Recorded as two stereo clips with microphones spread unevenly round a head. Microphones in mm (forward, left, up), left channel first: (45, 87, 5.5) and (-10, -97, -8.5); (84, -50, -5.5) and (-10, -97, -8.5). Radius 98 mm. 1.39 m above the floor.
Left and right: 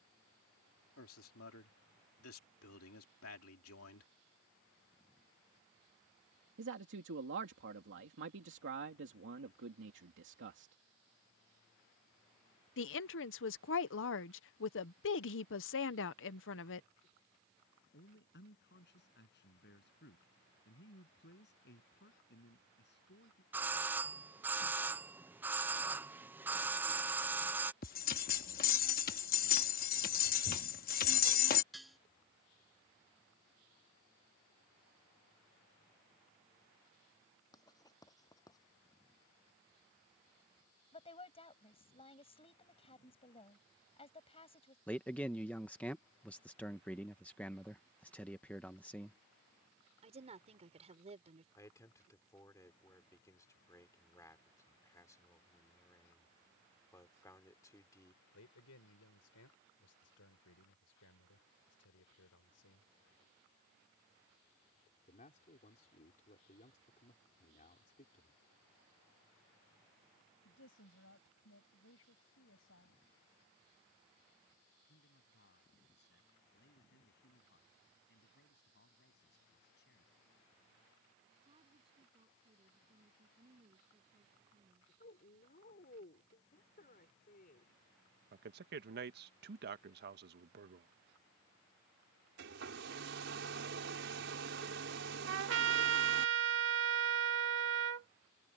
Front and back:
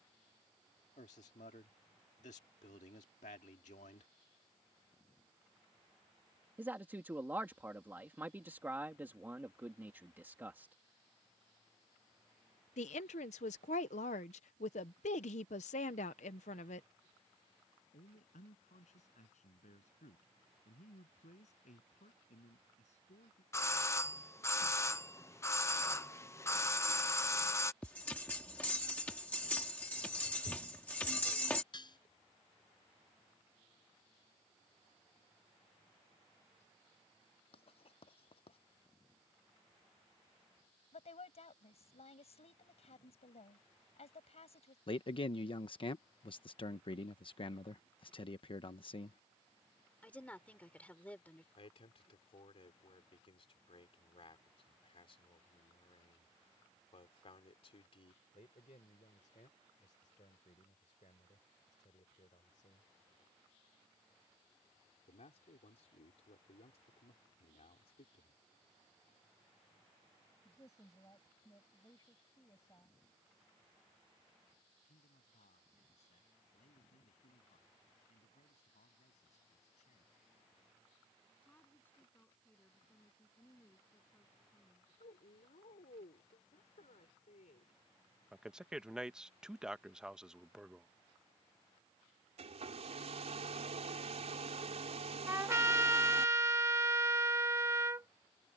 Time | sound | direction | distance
1.0 | a man speaking | 65° left | ?
6.6 | a man speaking | 80° right | ?
12.8 | a woman speaking | 50° left | ?
17.9 | a man speaking | 40° left | ?
23.5 | a doorbell | 30° right | ?
27.8 | a bell | 105° left | ?
31.7 | dishes clattering | 15° right | ?
37.5 | writing | straight ahead | ?
40.9 | a woman speaking | 15° left | ?
44.9 | a man speaking | 10° right | ?
50.0 | a woman speaking | 50° right | ?
51.5 | a man speaking | straight ahead | ?
58.3 | a man speaking | 80° left | ?
65.1 | a man speaking | 25° left | ?
70.5 | a woman speaking | 100° left | ?
74.8 | a man speaking | 40° left | ?
81.4 | a woman speaking | 45° right | ?
85.0 | a woman speaking | 30° left | ?
88.3 | a man speaking | 70° right | ?
92.4 | a hair dryer | 140° right | ?
95.3 | a trumpet | 90° right | ?